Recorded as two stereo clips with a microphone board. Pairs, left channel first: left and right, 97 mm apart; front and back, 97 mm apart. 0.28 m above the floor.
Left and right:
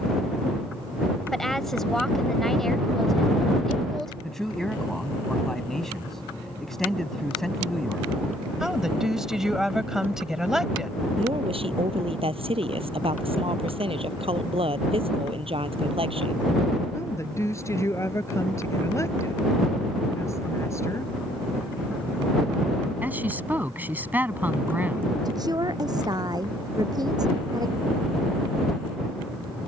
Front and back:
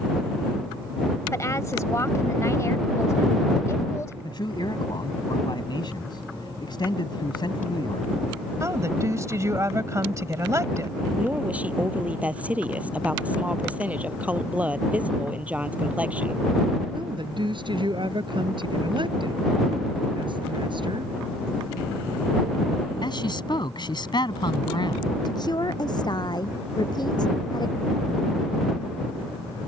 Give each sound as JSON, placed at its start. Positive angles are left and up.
{"t": 1.3, "sound": "a woman speaking", "azimuth_deg": 5}
{"t": 4.2, "sound": "a man speaking", "azimuth_deg": 5}
{"t": 8.6, "sound": "a woman speaking", "azimuth_deg": -170}
{"t": 11.2, "sound": "a woman speaking", "azimuth_deg": -105}
{"t": 16.9, "sound": "a woman speaking", "azimuth_deg": 150}
{"t": 23.0, "sound": "a woman speaking", "azimuth_deg": -20}
{"t": 25.2, "sound": "a woman speaking", "azimuth_deg": -45}